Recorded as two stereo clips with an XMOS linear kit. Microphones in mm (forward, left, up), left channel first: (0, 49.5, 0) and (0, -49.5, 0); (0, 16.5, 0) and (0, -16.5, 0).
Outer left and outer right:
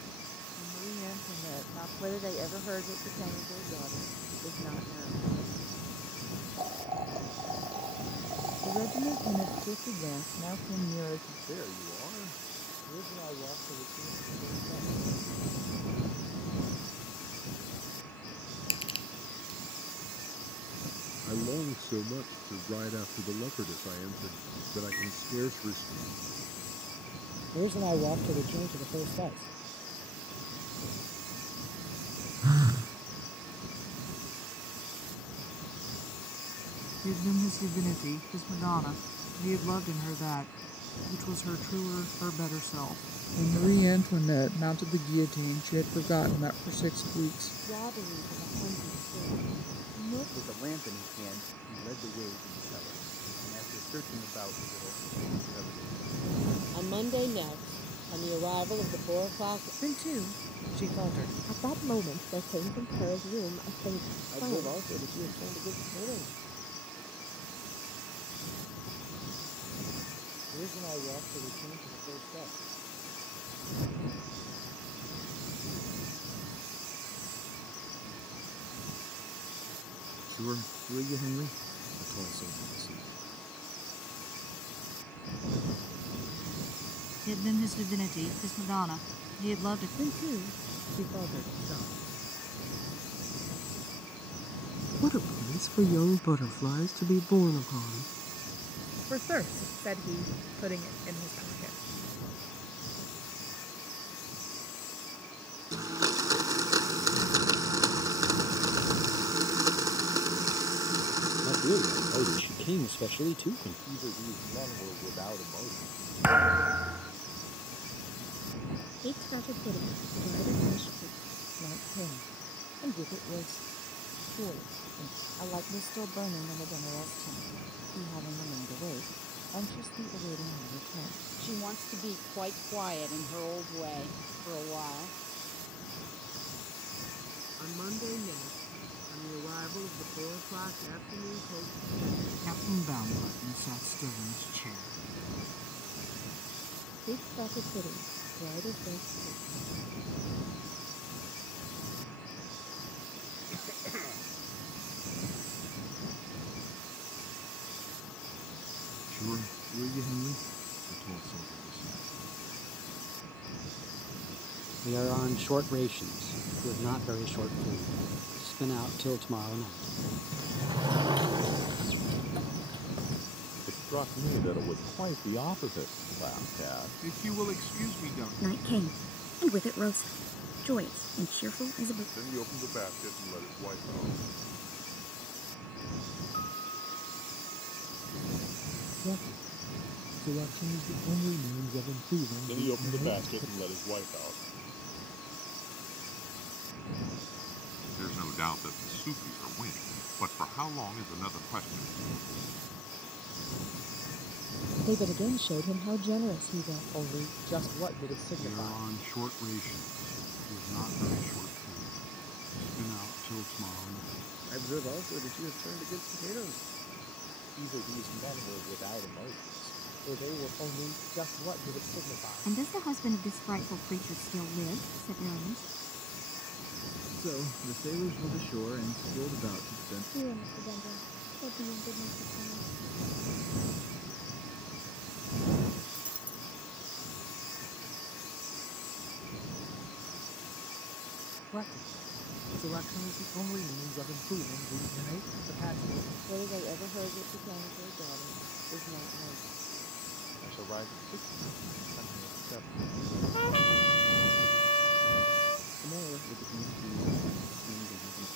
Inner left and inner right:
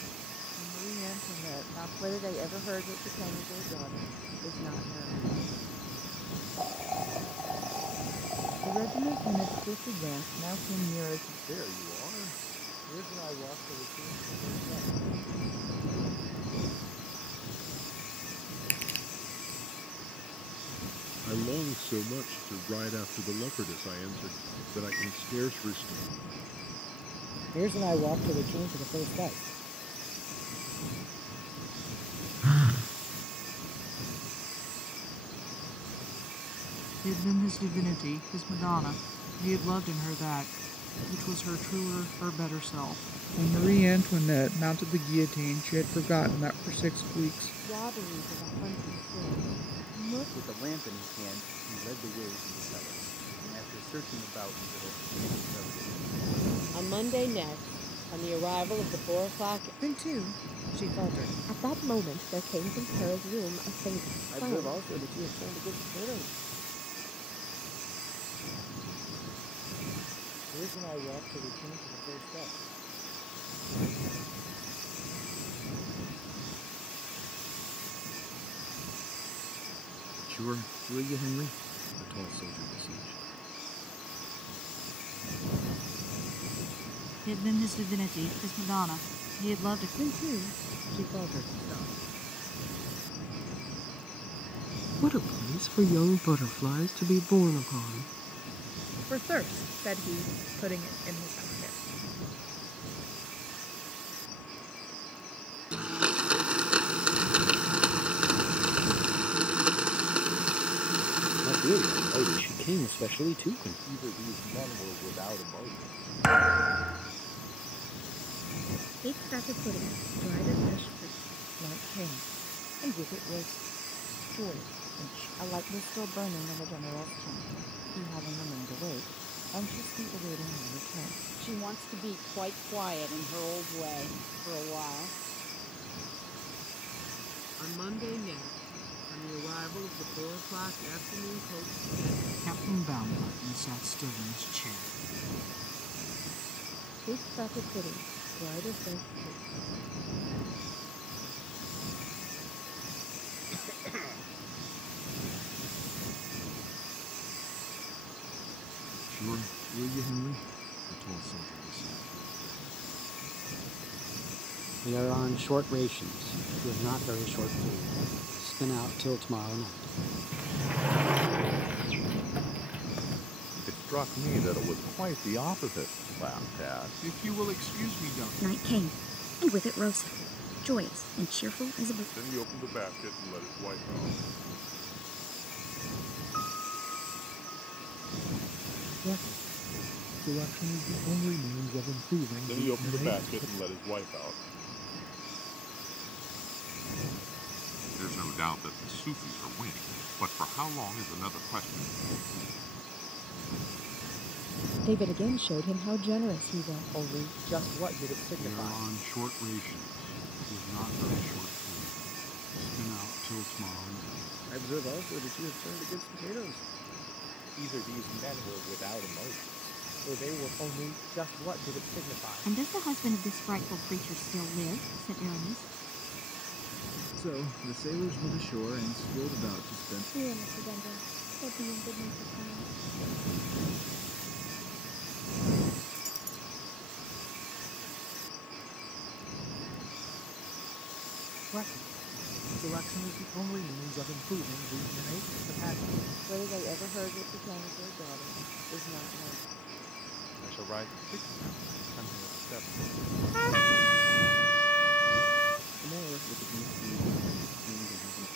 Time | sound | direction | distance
0.6 | a woman speaking | 30° left (ahead or behind) | ?
2.0 | a woman speaking | 10° left (ahead or behind) | ?
6.6 | boiling | 75° right (ahead or behind) | ?
8.7 | a woman speaking | 35° left (ahead or behind) | ?
11.5 | a man speaking | 20° left (ahead or behind) | ?
12.9 | a man speaking | 55° left (ahead or behind) | ?
18.7 | crushing | 65° left (ahead or behind) | ?
21.2 | a man speaking | 40° right (ahead or behind) | ?
24.9 | a microwave | 20° right (ahead or behind) | ?
27.5 | a man speaking | 65° right (ahead or behind) | ?
32.4 | a phone buzzing | 45° right (ahead or behind) | ?
37.0 | a woman speaking | 30° left (ahead or behind) | ?
43.4 | a woman speaking | 45° left (ahead or behind) | ?
47.7 | a woman speaking | 60° left (ahead or behind) | ?
50.4 | a man speaking | 20° left (ahead or behind) | ?
56.7 | a woman speaking | 55° right (ahead or behind) | ?
59.8 | a man speaking | centre (ahead or behind) | ?
61.5 | a woman speaking | 40° left (ahead or behind) | ?
64.3 | a man speaking | 80° right | ?
70.5 | a man speaking | 5° left (ahead or behind) | ?
80.3 | a man speaking | 45° right (ahead or behind) | ?
87.3 | a woman speaking | centre (ahead or behind) | ?
90.0 | a man speaking | 20° right (ahead or behind) | ?
95.0 | a woman speaking | 35° left (ahead or behind) | ?
99.1 | a woman speaking | 20° right (ahead or behind) | ?
105.7 | a blender | 40° right (ahead or behind) | ?
111.4 | a man speaking | 65° left (ahead or behind) | ?
113.9 | a man speaking | 25° left (ahead or behind) | ?
116.2 | a thud | 20° right (ahead or behind) | ?
119.0 | a woman speaking | 55° left (ahead or behind) | ?
121.6 | a woman speaking | 40° left (ahead or behind) | ?
125.4 | a woman speaking | 45° left (ahead or behind) | ?
131.4 | a woman speaking | centre (ahead or behind) | ?
137.6 | a woman speaking | 30° right (ahead or behind) | ?
142.4 | a man speaking | 20° right (ahead or behind) | ?
147.1 | a woman speaking | 60° left (ahead or behind) | ?
153.5 | a cough | 25° right (ahead or behind) | ?
159.1 | a man speaking | 10° right (ahead or behind) | ?
164.8 | a man speaking | 5° right (ahead or behind) | ?
170.3 | a sliding door | 50° right (ahead or behind) | ?
173.7 | a man speaking | 60° left (ahead or behind) | ?
177.0 | a man speaking | 15° left (ahead or behind) | ?
178.4 | a woman speaking | 20° left (ahead or behind) | ?
182.2 | a man speaking | 30° left (ahead or behind) | ?
186.3 | a piano | 80° left | ?
189.0 | a man speaking | 60° right (ahead or behind) | ?
192.5 | a man speaking | 70° left (ahead or behind) | ?
198.0 | a man speaking | 15° left (ahead or behind) | ?
204.8 | a woman speaking | 50° right (ahead or behind) | ?
206.9 | a man speaking | 40° left (ahead or behind) | ?
208.4 | a man speaking | 15° left (ahead or behind) | ?
214.5 | a man speaking | 5° right (ahead or behind) | ?
217.6 | a man speaking | 55° left (ahead or behind) | ?
220.6 | a man speaking | 65° left (ahead or behind) | ?
222.4 | a woman speaking | 25° left (ahead or behind) | ?
227.2 | a man speaking | 20° left (ahead or behind) | ?
230.1 | a woman speaking | 60° left (ahead or behind) | ?
235.9 | a dropped coin | 10° right (ahead or behind) | ?
241.5 | a man speaking | 20° left (ahead or behind) | ?
246.3 | a woman speaking | 70° right (ahead or behind) | ?
250.4 | a man speaking | 50° left (ahead or behind) | ?
253.3 | a trumpet | 75° left (ahead or behind) | ?
255.8 | a man speaking | 45° right (ahead or behind) | ?